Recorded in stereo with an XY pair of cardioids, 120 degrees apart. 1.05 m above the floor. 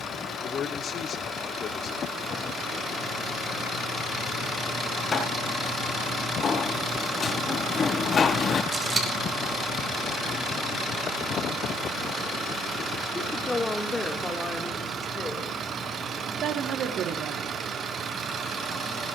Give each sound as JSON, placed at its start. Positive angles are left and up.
{"t": 0.4, "sound": "a man speaking", "azimuth_deg": 50, "distance_m": 2.0}
{"t": 5.1, "sound": "hammering", "azimuth_deg": 30, "distance_m": 7.5}
{"t": 6.4, "sound": "a sliding door", "azimuth_deg": 40, "distance_m": 1.1}
{"t": 8.7, "sound": "scissors", "azimuth_deg": -25, "distance_m": 4.0}
{"t": 13.2, "sound": "a woman speaking", "azimuth_deg": 15, "distance_m": 3.5}
{"t": 16.3, "sound": "a woman speaking", "azimuth_deg": -65, "distance_m": 2.5}